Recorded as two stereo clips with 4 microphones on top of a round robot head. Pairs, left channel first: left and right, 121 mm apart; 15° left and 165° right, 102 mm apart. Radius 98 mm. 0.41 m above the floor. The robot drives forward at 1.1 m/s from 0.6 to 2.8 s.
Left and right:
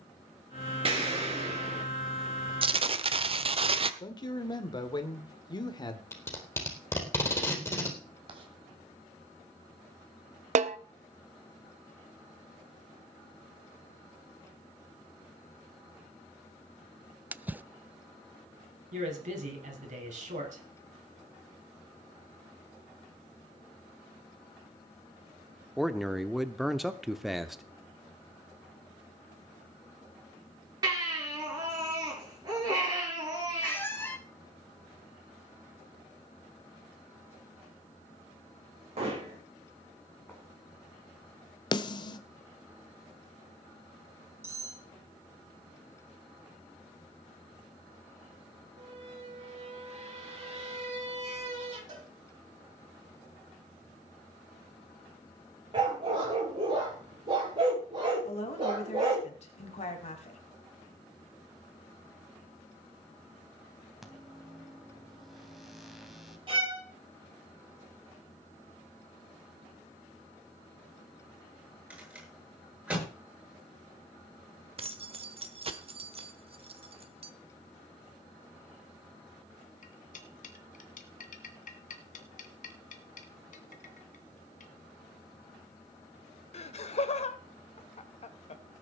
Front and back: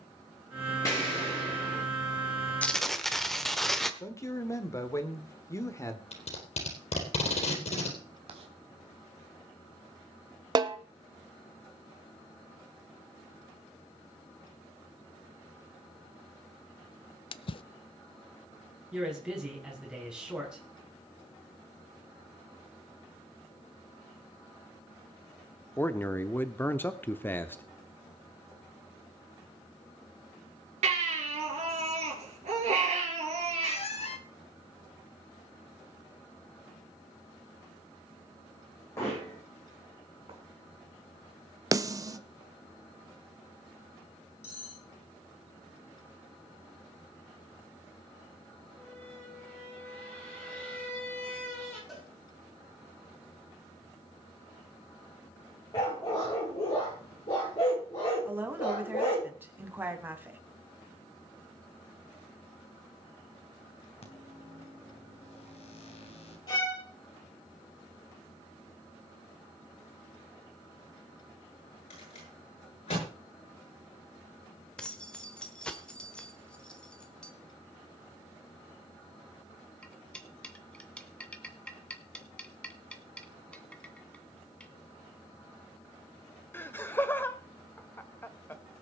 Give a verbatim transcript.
Don't you remember when you had... You're as busy as the day is short. Ordinary wood burns up too fast. Alone or with her husband? Inquired Mafe.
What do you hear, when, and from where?
0.8 s an explosion: 50° right, 5 m; by 1.9 s 60° right, 4.5 m
2.6 s tearing paper: 60° right, 1.2 m; by 3.9 s 75° right, 1.1 m
4.0 s a man speaking: 60° left, 1.7 m
6.1 s tape being pulled: 20° left, 4 m
8.3 s writing: 140° right, 2.5 m
10.6 s a snare drum: 115° right, 0.8 m
17.3 s a splash: 15° right, 0.5 m
18.9 s a man speaking: 85° right, 5 m
25.8 s a man speaking: 5° right, 0.9 m
30.8 s a baby crying: 150° right, 5 m
33.6 s a squeak: 20° left, 2.5 m
39.0 s hammering: 55° right, 7.5 m
40.3 s writing: 170° left, 3.5 m
41.7 s a snare drum: 140° left, 1.0 m
44.4 s cutlery clinking: 20° right, 5.5 m
48.8 s a squeak: 60° right, 8.5 m
51.9 s a cowbell: 75° right, 7 m
55.7 s a dog barking: 45° right, 9.5 m
58.2 s a woman speaking: 125° left, 3 m
64.0 s a microwave: straight ahead, 3 m
66.5 s a violin: 45° right, 5 m
71.9 s a rattle: 15° right, 9.5 m
74.8 s keys jangling: 65° right, 1.4 m
79.8 s cutlery clinking: 95° left, 2.5 m
86.5 s laughter: 80° left, 1.7 m